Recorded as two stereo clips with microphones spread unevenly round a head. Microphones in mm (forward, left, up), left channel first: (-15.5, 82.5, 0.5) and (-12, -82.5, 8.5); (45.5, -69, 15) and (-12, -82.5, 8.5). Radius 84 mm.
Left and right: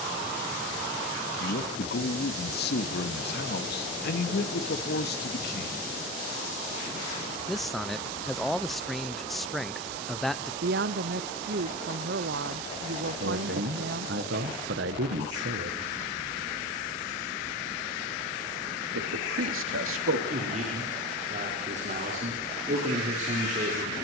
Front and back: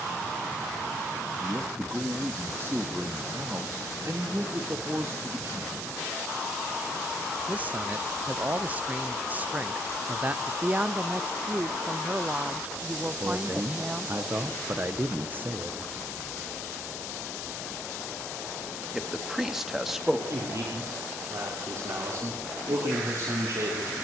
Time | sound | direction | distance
1.4 | a man speaking | 120° left | 2.5 m
7.5 | a man speaking | 175° right | 0.5 m
10.6 | a woman speaking | 100° right | 0.8 m
13.2 | a man speaking | 110° right | 1.9 m
18.9 | a man speaking | 80° right | 3 m
20.3 | a man speaking | 135° right | 6 m